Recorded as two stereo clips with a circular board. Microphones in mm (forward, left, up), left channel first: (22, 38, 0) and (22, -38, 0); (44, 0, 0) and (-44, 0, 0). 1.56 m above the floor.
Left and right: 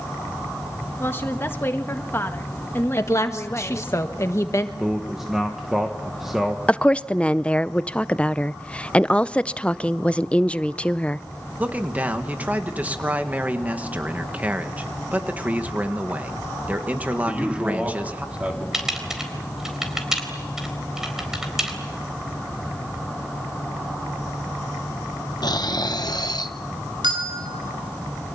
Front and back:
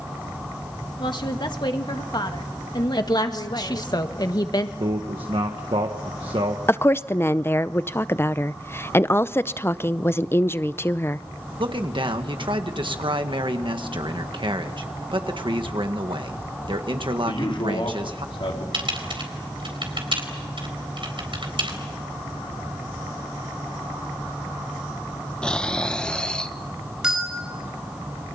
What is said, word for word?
While she was thus waiting for her father, and at last she spoke, and he bent. Philip was not thought himself. Of course the men there would talk about her, and all such talking was an injury to her. Looking down, he tried to describe Mary Nestor in her carriage, but the trees were in the way. Their interlocking branches...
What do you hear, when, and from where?
1.0 s a woman speaking: 30° left, 1.7 m
3.0 s a woman speaking: 40° left, 1.6 m
4.8 s a man speaking: 175° right, 1.5 m
6.7 s a woman speaking: 30° left, 0.5 m
11.6 s a man speaking: 160° right, 1.8 m
17.2 s a man speaking: 15° right, 3.5 m
18.7 s typing on a keyboard: 175° right, 4 m
25.4 s snoring: 80° left, 0.9 m
27.0 s a bell: 100° right, 5.5 m